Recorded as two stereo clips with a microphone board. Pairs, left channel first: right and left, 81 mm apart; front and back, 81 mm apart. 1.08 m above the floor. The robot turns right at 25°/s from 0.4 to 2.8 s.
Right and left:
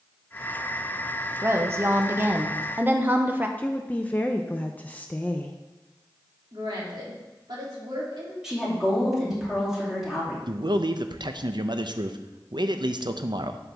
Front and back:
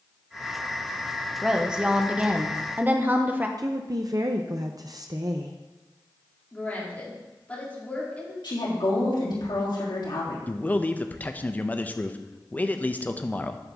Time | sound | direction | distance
1.4 | a woman speaking | 100° left | 0.7 m
3.6 | a woman speaking | 155° right | 0.5 m
6.5 | a woman speaking | 70° left | 2.5 m
8.4 | a woman speaking | 10° left | 3 m
10.5 | a man speaking | 70° left | 0.6 m